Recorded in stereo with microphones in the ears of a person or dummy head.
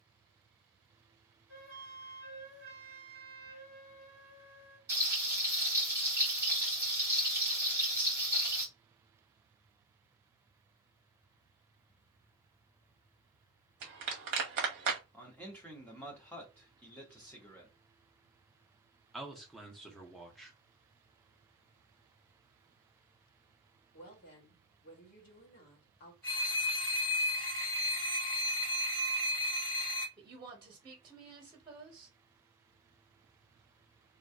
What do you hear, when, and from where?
1.5 s a flute: centre (ahead or behind), 1.6 m
4.9 s frying: 15° right (ahead or behind), 2 m
13.8 s a clap: 50° right (ahead or behind), 0.8 m
15.1 s a man speaking: 15° left (ahead or behind), 1.0 m
19.1 s a man speaking: centre (ahead or behind), 0.6 m
23.9 s a woman speaking: 55° left (ahead or behind), 1.2 m
26.2 s a phone ringing: 15° left (ahead or behind), 2.5 m
30.2 s a woman speaking: 30° right (ahead or behind), 0.9 m